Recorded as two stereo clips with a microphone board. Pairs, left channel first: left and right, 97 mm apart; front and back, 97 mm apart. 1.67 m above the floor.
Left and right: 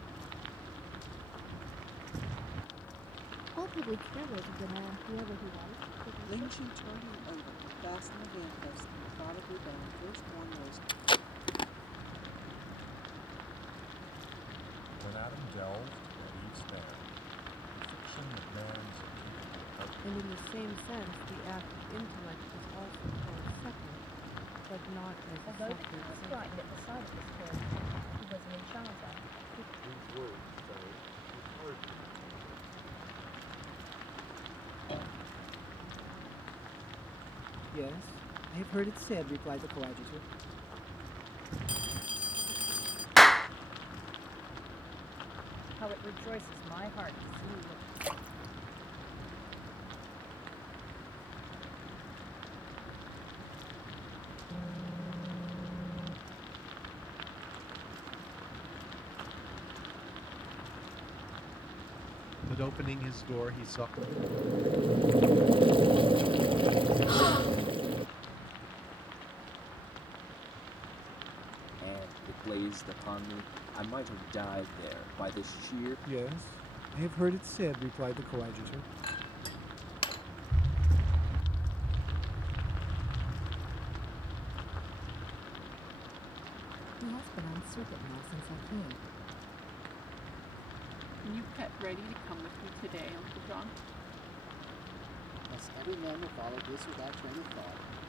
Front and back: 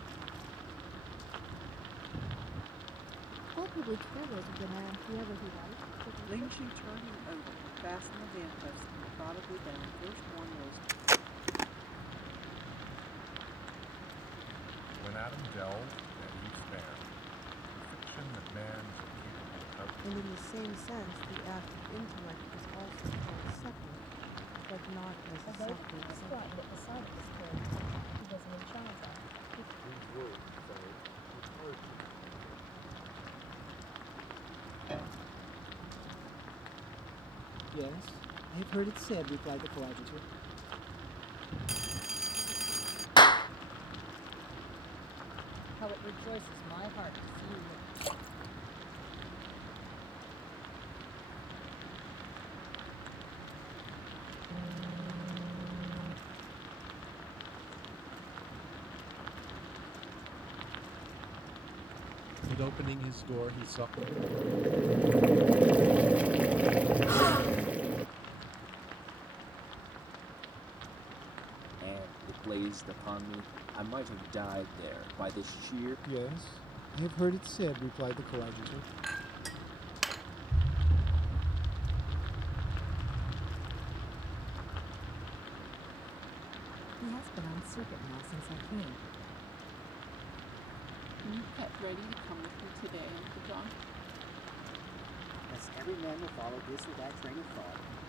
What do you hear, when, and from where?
3.5 s a woman speaking: 170° left; by 7.3 s 105° right
6.3 s a woman speaking: 105° left
10.9 s tape being pulled: 120° left
15.0 s a man speaking: 70° left
20.0 s a woman speaking: 25° left
25.5 s a man speaking: 10° right
29.8 s a man speaking: 35° right
34.9 s a piano: 100° left
37.7 s a man speaking: 20° left
41.7 s a phone ringing: 95° right
43.2 s a clap: 5° left
45.8 s a woman speaking: 25° left
48.0 s a splash: 15° right
54.5 s typing on a keyboard: 160° left
62.5 s a man speaking: 170° left
64.0 s boiling: 105° right
67.1 s a gasp: 60° left
71.8 s a man speaking: 135° left
76.1 s a man speaking: 25° right
79.0 s a clink: 90° left
80.5 s an explosion: 30° right
87.0 s a woman speaking: 60° left
91.2 s a woman speaking: 165° right
95.5 s a man speaking: 65° right